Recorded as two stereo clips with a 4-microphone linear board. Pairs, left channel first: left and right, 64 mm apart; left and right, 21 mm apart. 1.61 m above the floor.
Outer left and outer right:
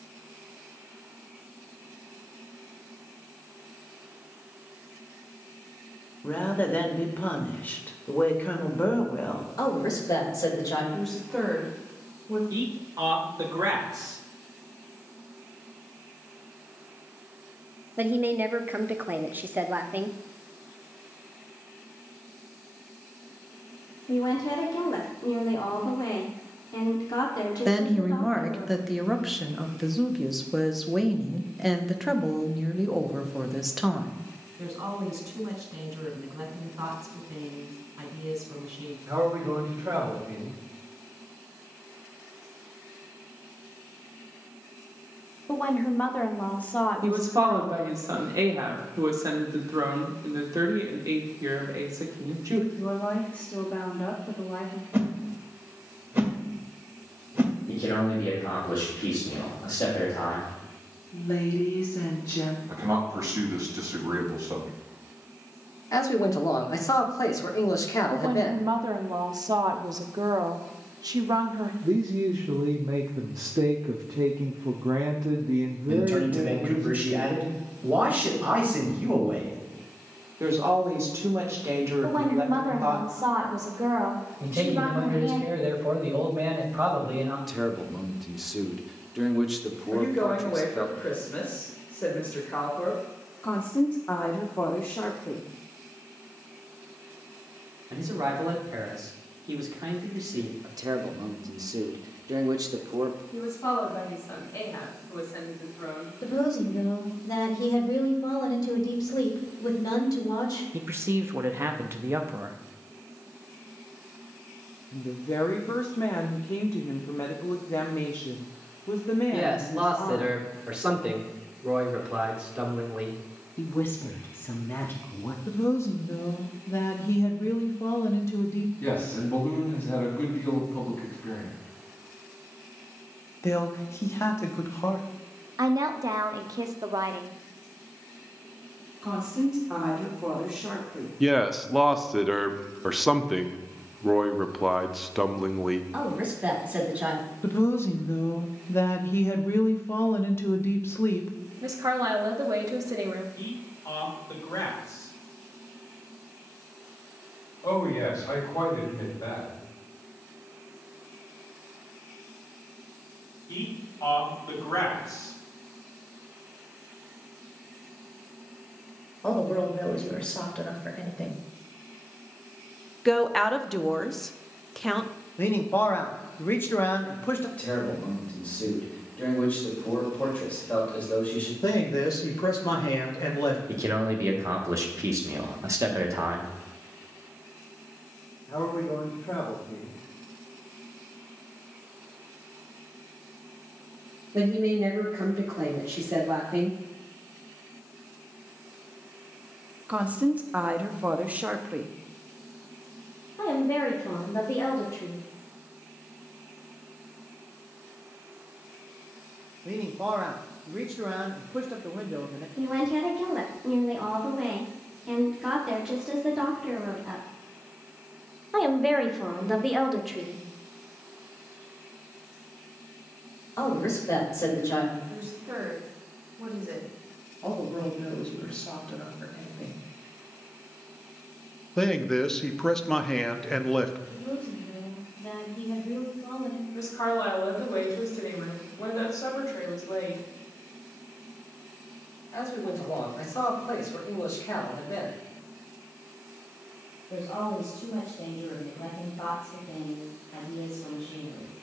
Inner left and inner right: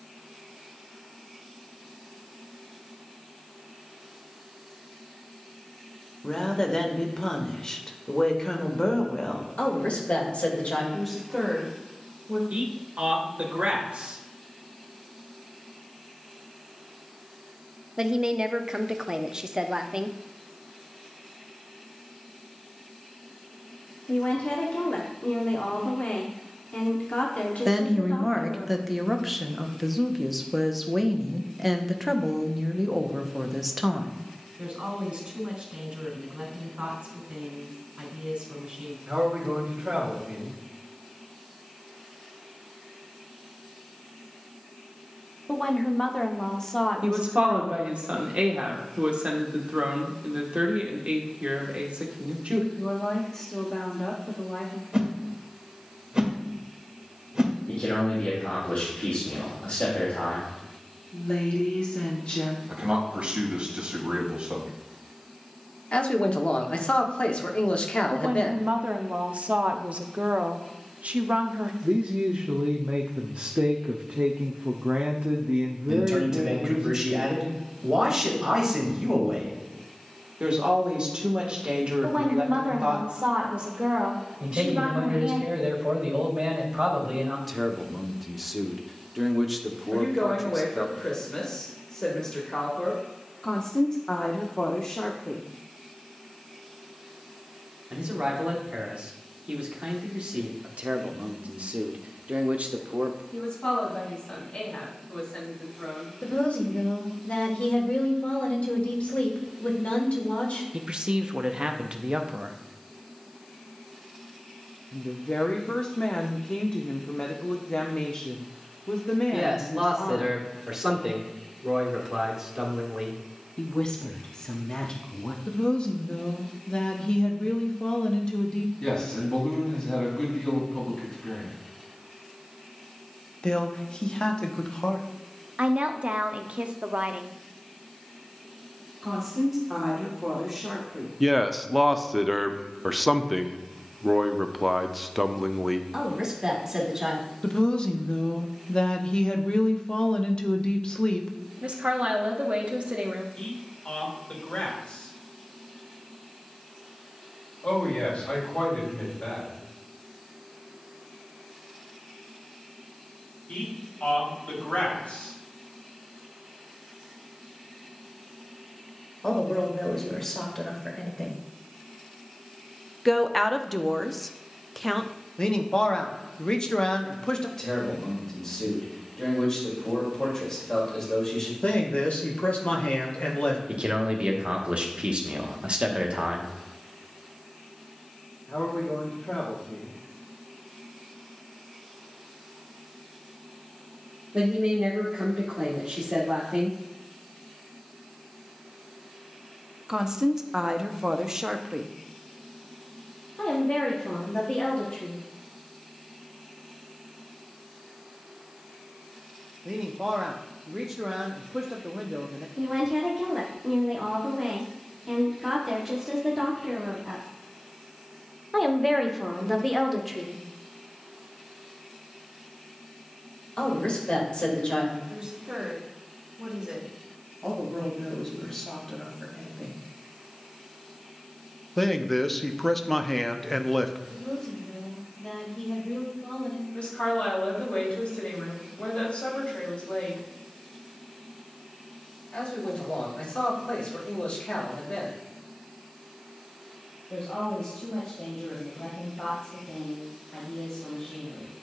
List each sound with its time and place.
6.2 s a woman speaking: 25° left (ahead or behind), 1.2 m
9.6 s a woman speaking: 80° left, 2 m
10.9 s a woman speaking: centre (ahead or behind), 2 m
12.5 s a man speaking: 75° right (ahead or behind), 1.6 m
18.0 s a woman speaking: 30° right (ahead or behind), 0.6 m
24.1 s a woman speaking: 80° left, 1.0 m
27.6 s a woman speaking: centre (ahead or behind), 0.8 m
34.6 s a woman speaking: 60° right (ahead or behind), 3.5 m
39.1 s a man speaking: 55° right (ahead or behind), 3 m
45.5 s a woman speaking: 25° left (ahead or behind), 0.9 m
47.0 s a woman speaking: 65° right (ahead or behind), 1.4 m
52.8 s a woman speaking: 30° left (ahead or behind), 1.1 m
54.9 s a whoosh: 35° right (ahead or behind), 1.9 m
57.7 s a man speaking: 80° left, 2.5 m
61.1 s a woman speaking: 70° left (ahead or behind), 1.1 m
62.7 s a man speaking: 60° right (ahead or behind), 2 m
65.9 s a man speaking: 60° left (ahead or behind), 0.9 m
68.1 s a woman speaking: 80° right, 0.7 m
71.8 s a man speaking: 70° right (ahead or behind), 0.6 m
75.9 s a man speaking: 25° right (ahead or behind), 2.5 m
80.4 s a woman speaking: 45° right (ahead or behind), 1.7 m
82.0 s a woman speaking: 80° right, 2.5 m
84.4 s a man speaking: 45° right (ahead or behind), 3 m
87.5 s a man speaking: 5° right (ahead or behind), 0.9 m
89.9 s a woman speaking: 35° left (ahead or behind), 1.4 m
93.4 s a woman speaking: 35° left (ahead or behind), 0.7 m
97.9 s a man speaking: 70° right (ahead or behind), 1.2 m
100.8 s a man speaking: 70° right (ahead or behind), 0.8 m
103.3 s a woman speaking: 55° left (ahead or behind), 3 m
106.2 s a woman speaking: 80° left, 1.6 m
110.7 s a man speaking: 40° right (ahead or behind), 0.7 m
114.9 s a woman speaking: 55° left (ahead or behind), 0.7 m
119.3 s a man speaking: 30° right (ahead or behind), 1.6 m
123.6 s a woman speaking: 35° left (ahead or behind), 0.6 m
125.5 s a woman speaking: 45° left (ahead or behind), 0.7 m
128.8 s a man speaking: 30° left (ahead or behind), 3 m
133.4 s a man speaking: 45° left (ahead or behind), 0.9 m
135.6 s a woman speaking: 65° right (ahead or behind), 0.6 m
139.0 s a woman speaking: 10° right (ahead or behind), 1.4 m
141.2 s a man speaking: centre (ahead or behind), 0.5 m
145.9 s a woman speaking: 25° right (ahead or behind), 1.9 m
147.4 s a woman speaking: 40° left (ahead or behind), 0.8 m
151.6 s a woman speaking: 60° right (ahead or behind), 1.2 m
153.4 s a man speaking: 60° left (ahead or behind), 1.8 m
157.6 s a man speaking: 75° left (ahead or behind), 3 m
163.5 s a man speaking: 85° left, 3 m
169.2 s a woman speaking: 15° left (ahead or behind), 1.3 m
173.1 s a woman speaking: 5° left (ahead or behind), 0.5 m
175.4 s a man speaking: 35° left (ahead or behind), 0.8 m
177.6 s a man speaking: 20° left (ahead or behind), 2.5 m
181.6 s a man speaking: 75° left (ahead or behind), 1.6 m
183.7 s a man speaking: 55° right (ahead or behind), 1.2 m
188.5 s a man speaking: 70° left (ahead or behind), 1.3 m
194.3 s a woman speaking: 55° right (ahead or behind), 1.5 m
199.9 s a woman speaking: 20° right (ahead or behind), 0.7 m
203.4 s a woman speaking: 45° left (ahead or behind), 1.0 m
209.7 s a man speaking: 20° right (ahead or behind), 0.7 m
212.6 s a woman speaking: 10° right (ahead or behind), 1.1 m
218.5 s a woman speaking: centre (ahead or behind), 1.0 m
223.6 s a woman speaking: 50° left (ahead or behind), 2.5 m
225.1 s a woman speaking: 50° right (ahead or behind), 2 m
227.4 s a woman speaking: 15° left (ahead or behind), 2.5 m
231.8 s a man speaking: 5° left (ahead or behind), 0.5 m
234.1 s a woman speaking: 20° left (ahead or behind), 2.5 m
236.7 s a woman speaking: 70° left (ahead or behind), 3 m
242.3 s a man speaking: 75° left (ahead or behind), 1.6 m
247.1 s a woman speaking: 70° left (ahead or behind), 2 m